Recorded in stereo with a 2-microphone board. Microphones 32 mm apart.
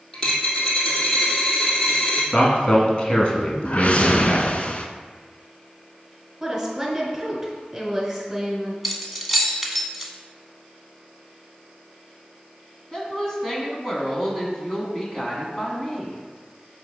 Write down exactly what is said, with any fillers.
Doc felt carefully with Mason and Cat. "What a splendid coat!" they will exclaim. "Simplest thing in the world, if you'll be guided by me."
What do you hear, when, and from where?
0.1 s a dropped coin: 25° left (ahead or behind), 2 m
2.3 s a man speaking: 30° left (ahead or behind), 1.5 m
3.6 s a whoosh: 45° left (ahead or behind), 0.7 m
6.4 s a woman speaking: 5° right (ahead or behind), 1.8 m
8.8 s keys jangling: centre (ahead or behind), 1.0 m
12.9 s a woman speaking: 20° left (ahead or behind), 1.5 m